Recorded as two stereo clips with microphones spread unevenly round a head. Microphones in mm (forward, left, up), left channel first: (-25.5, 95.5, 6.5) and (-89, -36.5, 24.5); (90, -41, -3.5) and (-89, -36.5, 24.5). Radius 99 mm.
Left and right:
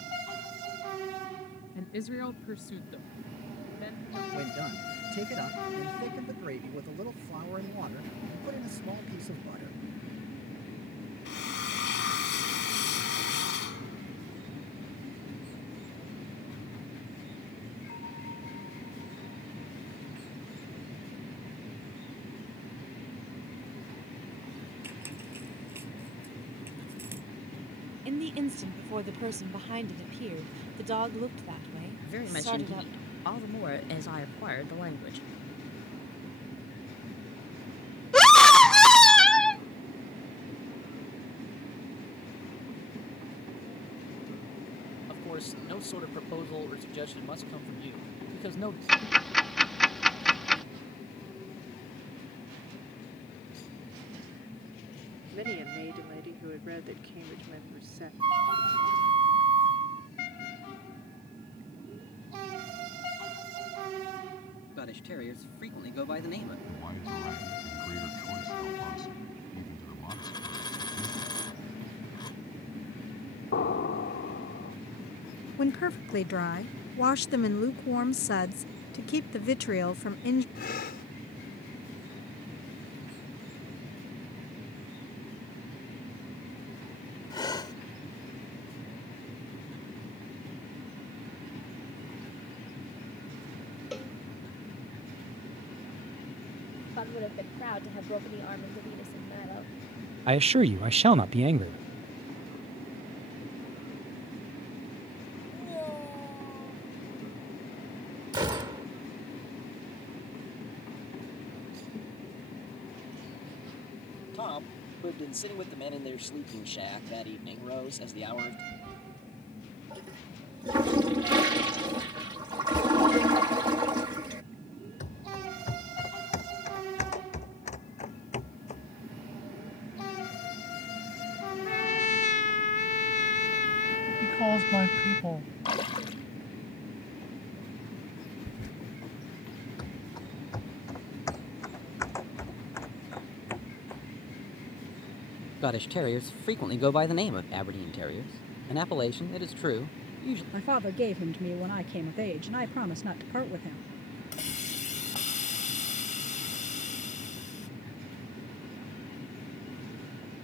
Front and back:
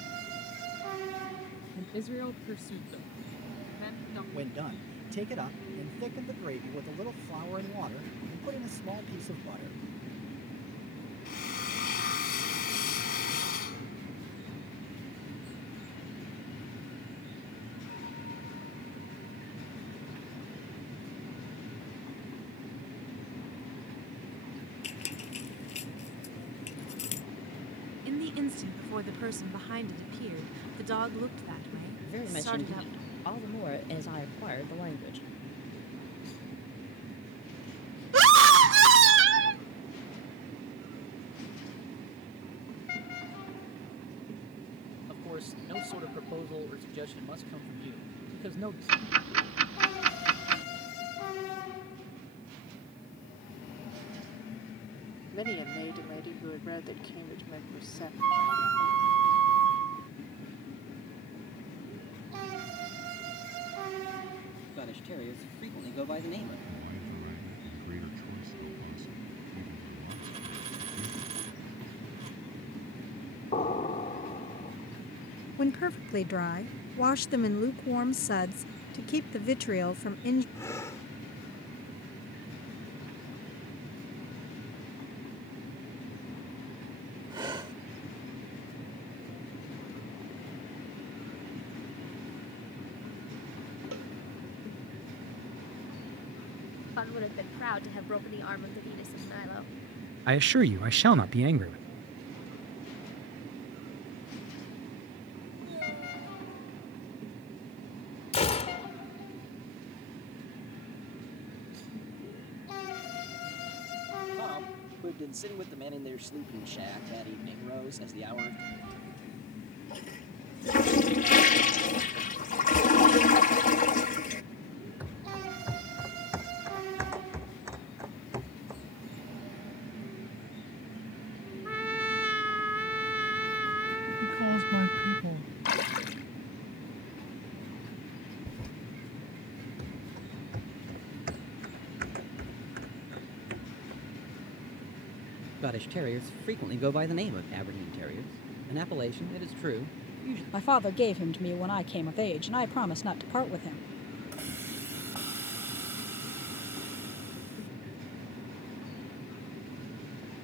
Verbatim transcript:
And Israel pursued them. When done, take it up and thicken the gravy with a little flour and water and put in a small piece of butter. In the instant before the person behind it appeared, the dog looked that way. Very much started indeed. Up all the more as I acquired the language. Of course, no sort of proposal or suggestion must come from you, because no Many a maid and lady who had read that Cambridge men were set. Scottish Terriers frequently go by the name of greater choice than possible, even for monsters. When perfectly dry, wash them in lukewarm suds to keep the vitriol from injuring. Would have been proud to have broken the arm of the Venus and Milo. I assure you, I shall not be angry with it. Tom, who had been sitting with the men in their sleeping shack that evening, rose as the hour of... calls my people. Scottish Terriers frequently go by the name of Aberdeen Terriers, an appellation, it is true. Usually my father gave him to me when I came of age, and I promised not to part with him.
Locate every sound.
1.8 s a woman speaking: 85° left; by 4.2 s 15° left
4.3 s a man speaking: 130° right
11.2 s a drill: 50° left
17.9 s a bell: 50° left
24.8 s a squeak: 50° right
28.1 s a woman speaking: 160° right
32.0 s a woman speaking: 60° left
38.1 s a scream: 150° left
45.1 s a man speaking: 115° left
48.9 s ticking: 155° left
55.3 s a woman speaking: 70° right
58.2 s a flute: 175° right
64.8 s a man speaking: 60° left
66.7 s a man speaking: 130° left
70.1 s a dropped coin: 125° left
73.5 s an explosion: 65° left
75.6 s a woman speaking: 45° left
80.5 s breathing: 80° left
87.3 s breathing: 125° left
93.9 s a cowbell: 155° left
97.0 s a woman speaking: 5° left
100.3 s a man speaking: 165° right
105.5 s a man speaking: 140° left
108.3 s a gunshot: 55° right
114.3 s a man speaking: 115° left
118.7 s a toilet flushing: 45° right
125.0 s running footsteps: 100° left; by 128.9 s 105° left
131.7 s a trumpet: 100° left
134.2 s a woman speaking: 150° left
135.7 s a splash: 10° left
138.5 s a toilet flushing: 85° right
139.8 s running footsteps: 125° left; by 144.1 s 140° left
145.6 s a man speaking: 125° left
150.5 s a woman speaking: 65° right
154.3 s a hiss: 100° left